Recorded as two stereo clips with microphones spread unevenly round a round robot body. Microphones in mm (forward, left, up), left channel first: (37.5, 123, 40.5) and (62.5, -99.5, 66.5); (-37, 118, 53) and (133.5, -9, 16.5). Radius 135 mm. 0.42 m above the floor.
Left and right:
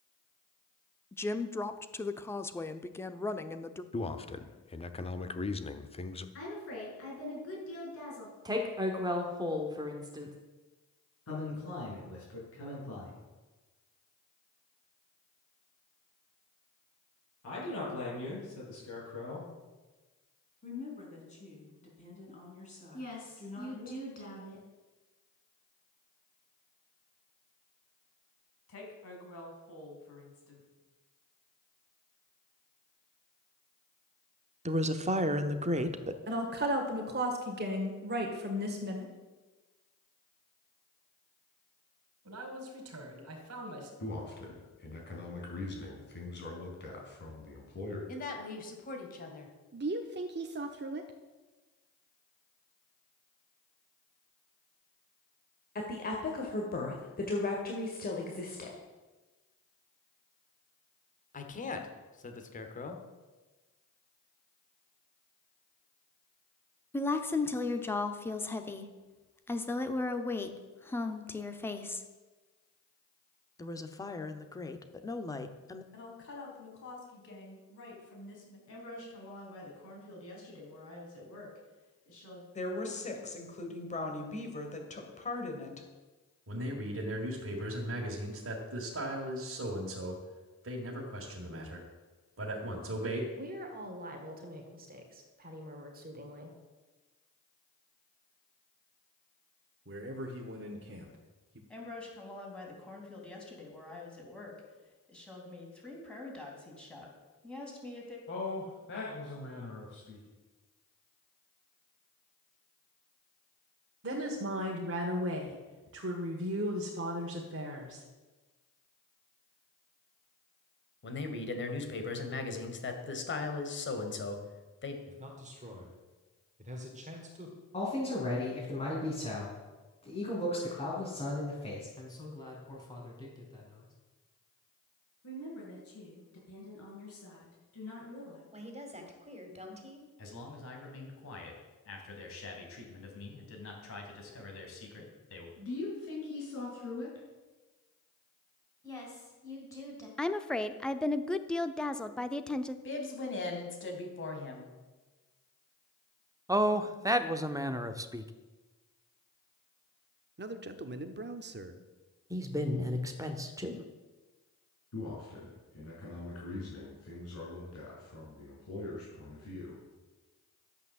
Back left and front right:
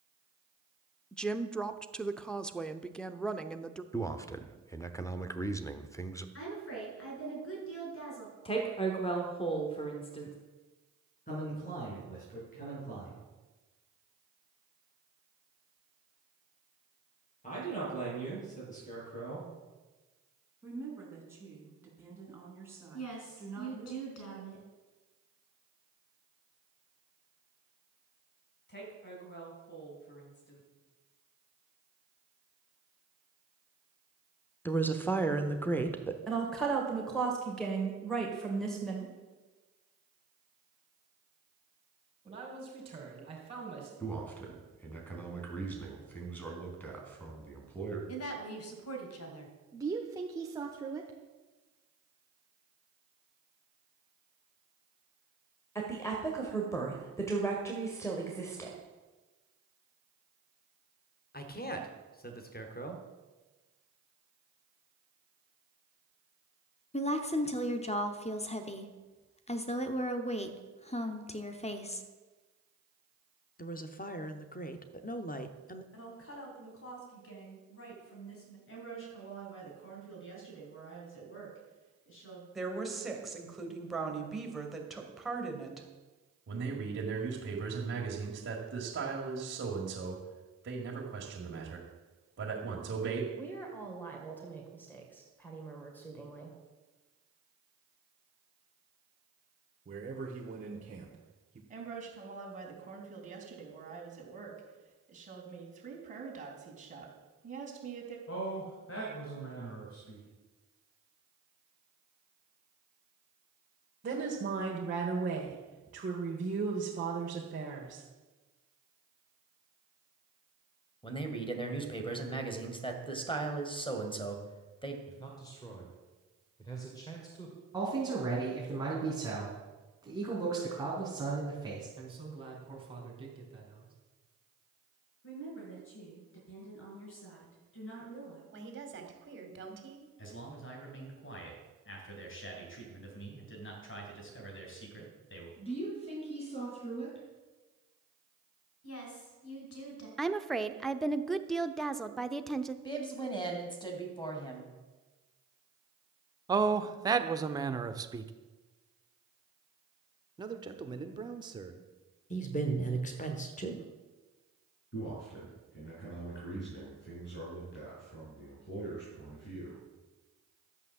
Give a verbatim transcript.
Jim dropped to the causeway and began running in the direction. Too often, in economic reasoning, things I'm afraid I've been a good deal dazzled. Take Oakwell Hall, for instance. Come and climb, it whispered. Come and climb. I do not blame you, said the Scarecrow. Remember that you, dependent on your sight, yes, do not you do doubt it. Take Oakwell Hall, for instance. There was a fire in the grate, but... And I'll cut out the McCloskey gang right from this minute. When I was returned, I found myself... Too often, in economic reasoning, things are looked at from the employer. In that way, you support each other. Do you think he saw through it? At the epoch of her birth, the directory still existed. I can't, said the Scarecrow. Relax until your jaw feels heavy, as though it were a weight hung to your face. There was a fire in the grate, but no light, and... And I'll cut out the McCloskey gang right from this minute. Amber rushed along by the cornfield yesterday where I was at work. It showed... There were six, including Brownie Beaver, that took part in it. When they read in their newspapers and magazines that the style is so-and-so, they never question the matter, but at once obey. We are all liable to make mistakes, Patty murmured soothingly. Wherever he went in camp, he... Ambrose came along by the cornfield yesterday where I was at work. It showed me three prairie dogs he'd shot. He asked me if they... Oh, that was a manner of speaking. Then his mind ran away to a review of his father's affairs. When they read in their newspapers and magazines that the style is so-and-so, they... If not destroyed, it has a chance to... All things are ready if the might be so. The eagle looks the cloudless sun in the face. I'm so glad poor father did get that note. Remember that you, dependent on your sight, do not realize... Well, he does act queer, don't he? As long as I remained quiet, after their shabby treatment of me, and did not try to discover their secret, they would... Do you think he saw through it? Yes, you do. I'm afraid I've been a good deal dazzled by the attention... Bibbs went in and stood before him. Oh, that was a manner of speaking. Another gentleman in brown, sir. He's been an expense, too. Too often, in economic reasoning, things are looked at from the employer's point of view.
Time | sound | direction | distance
1.1 | a woman speaking | 45° left | 0.8 m
3.9 | a man speaking | 65° left | 1.0 m
6.3 | a woman speaking | 120° left | 6 m
8.4 | a woman speaking | 155° right | 1.2 m
11.3 | a man speaking | 95° left | 7.5 m
17.4 | a man speaking | 90° left | 8 m
20.6 | a woman speaking | 40° left | 5.5 m
22.9 | a woman speaking | 150° left | 4.5 m
28.7 | a woman speaking | 105° left | 4 m
34.6 | a woman speaking | 125° right | 0.9 m
36.3 | a woman speaking | 120° right | 2 m
42.2 | a man speaking | 100° right | 2.5 m
44.0 | a man speaking | 60° left | 4 m
48.1 | a woman speaking | 145° left | 2 m
49.7 | a woman speaking | 90° right | 0.9 m
55.8 | a woman speaking | 60° left | 1.9 m
61.3 | a man speaking | 110° left | 1.4 m
66.9 | a woman speaking | 130° left | 1.0 m
73.6 | a woman speaking | 140° left | 0.9 m
75.9 | a woman speaking | 130° left | 4 m
78.7 | a woman speaking | 115° left | 5 m
82.5 | a woman speaking | 50° left | 2.5 m
86.5 | a man speaking | 65° right | 1.9 m
93.3 | a woman speaking | 130° right | 2 m
99.8 | a man speaking | 65° right | 1.5 m
101.7 | a woman speaking | 15° left | 4 m
108.3 | a man speaking | 130° left | 2.5 m
114.0 | a woman speaking | 70° right | 1.7 m
121.0 | a man speaking | 75° left | 2 m
125.1 | a man speaking | 140° right | 1.9 m
127.7 | a man speaking | 35° left | 4 m
132.0 | a man speaking | 25° left | 4.5 m
135.2 | a woman speaking | 120° left | 6.5 m
138.5 | a woman speaking | 20° right | 2.5 m
140.2 | a man speaking | 115° left | 3 m
145.6 | a woman speaking | 80° left | 6.5 m
148.8 | a woman speaking | 175° left | 3 m
150.2 | a woman speaking | 35° left | 0.8 m
152.8 | a woman speaking | 70° left | 3 m
156.5 | a man speaking | 10° right | 0.9 m
160.4 | a man speaking | 80° right | 1.0 m
162.3 | a man speaking | 160° right | 1.2 m
164.9 | a man speaking | 105° left | 5 m